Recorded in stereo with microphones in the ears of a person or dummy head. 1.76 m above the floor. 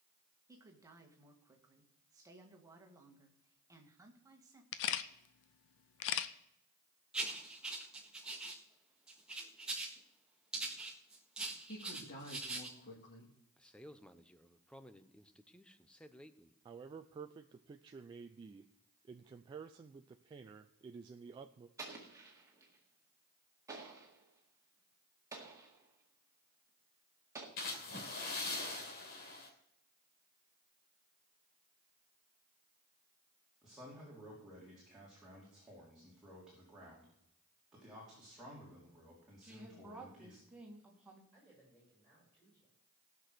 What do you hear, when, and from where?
0.5 s a woman speaking: 15° right (ahead or behind), 1.7 m
4.7 s a camera shutter: 55° left (ahead or behind), 0.6 m
7.1 s writing: 10° right (ahead or behind), 1.5 m
11.7 s a woman speaking: 45° left (ahead or behind), 2.5 m
13.6 s a man speaking: 5° left (ahead or behind), 0.8 m
16.6 s a man speaking: 25° right (ahead or behind), 0.5 m
21.8 s an explosion: 15° right (ahead or behind), 1.9 m
27.6 s a splash: 60° left (ahead or behind), 3 m
33.6 s a man speaking: 5° right (ahead or behind), 3 m
39.4 s a woman speaking: 10° right (ahead or behind), 2.5 m
41.3 s a man speaking: 5° left (ahead or behind), 8.5 m